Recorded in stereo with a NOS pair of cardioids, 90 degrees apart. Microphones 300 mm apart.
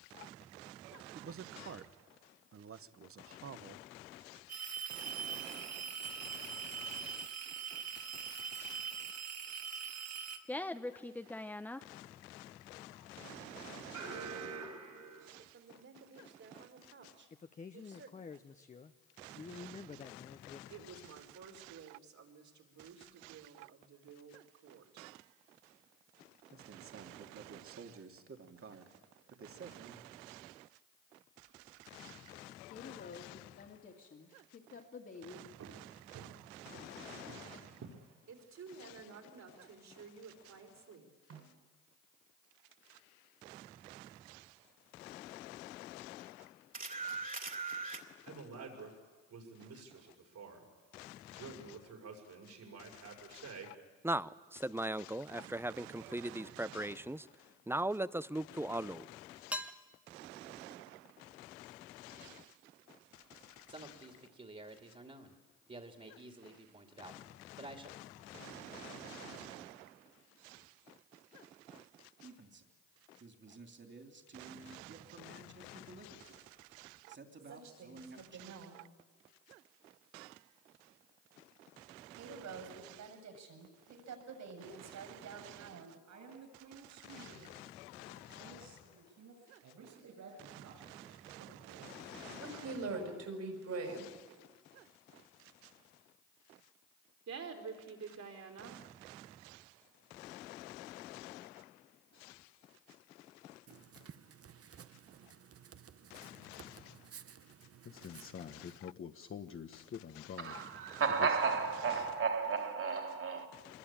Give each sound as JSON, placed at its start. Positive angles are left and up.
{"t": 1.1, "sound": "a man speaking", "azimuth_deg": -45, "distance_m": 1.1}
{"t": 4.5, "sound": "a phone ringing", "azimuth_deg": -60, "distance_m": 2.5}
{"t": 10.5, "sound": "a woman speaking", "azimuth_deg": 5, "distance_m": 0.9}
{"t": 13.9, "sound": "an alarm", "azimuth_deg": -65, "distance_m": 7.0}
{"t": 15.4, "sound": "a woman speaking", "azimuth_deg": -50, "distance_m": 4.0}
{"t": 17.3, "sound": "a man speaking", "azimuth_deg": 25, "distance_m": 0.9}
{"t": 20.7, "sound": "a woman speaking", "azimuth_deg": -65, "distance_m": 4.0}
{"t": 26.5, "sound": "a man speaking", "azimuth_deg": -45, "distance_m": 2.5}
{"t": 32.7, "sound": "a woman speaking", "azimuth_deg": 40, "distance_m": 2.5}
{"t": 35.6, "sound": "footsteps", "azimuth_deg": -65, "distance_m": 5.5}
{"t": 38.3, "sound": "a woman speaking", "azimuth_deg": -60, "distance_m": 4.5}
{"t": 41.3, "sound": "a snare drum", "azimuth_deg": -55, "distance_m": 4.5}
{"t": 46.7, "sound": "a camera shutter", "azimuth_deg": -30, "distance_m": 2.5}
{"t": 48.3, "sound": "a man speaking", "azimuth_deg": -70, "distance_m": 6.5}
{"t": 54.0, "sound": "a man speaking", "azimuth_deg": -10, "distance_m": 0.6}
{"t": 59.5, "sound": "dishes clattering", "azimuth_deg": -5, "distance_m": 1.3}
{"t": 63.7, "sound": "a man speaking", "azimuth_deg": -25, "distance_m": 2.5}
{"t": 72.2, "sound": "a man speaking", "azimuth_deg": -35, "distance_m": 3.5}
{"t": 77.4, "sound": "a woman speaking", "azimuth_deg": -70, "distance_m": 7.0}
{"t": 82.2, "sound": "a woman speaking", "azimuth_deg": -65, "distance_m": 7.0}
{"t": 86.1, "sound": "a woman speaking", "azimuth_deg": -65, "distance_m": 8.0}
{"t": 89.6, "sound": "a man speaking", "azimuth_deg": -65, "distance_m": 7.0}
{"t": 92.2, "sound": "a woman speaking", "azimuth_deg": -60, "distance_m": 5.5}
{"t": 97.3, "sound": "a woman speaking", "azimuth_deg": -60, "distance_m": 4.0}
{"t": 103.7, "sound": "writing", "azimuth_deg": -50, "distance_m": 0.9}
{"t": 107.8, "sound": "a man speaking", "azimuth_deg": 45, "distance_m": 1.3}
{"t": 110.4, "sound": "laughter", "azimuth_deg": -45, "distance_m": 3.5}